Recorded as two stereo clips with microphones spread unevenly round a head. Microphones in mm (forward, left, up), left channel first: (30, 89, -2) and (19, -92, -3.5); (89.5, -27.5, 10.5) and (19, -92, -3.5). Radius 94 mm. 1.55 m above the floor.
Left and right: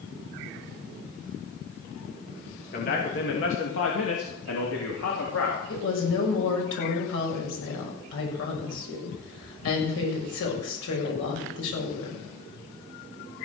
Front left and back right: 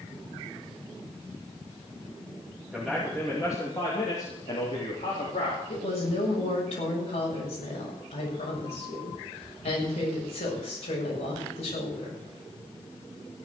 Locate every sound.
2.7 s a man speaking: 135° left, 3 m; by 5.6 s 80° left, 4 m
5.7 s a woman speaking: 75° left, 6.5 m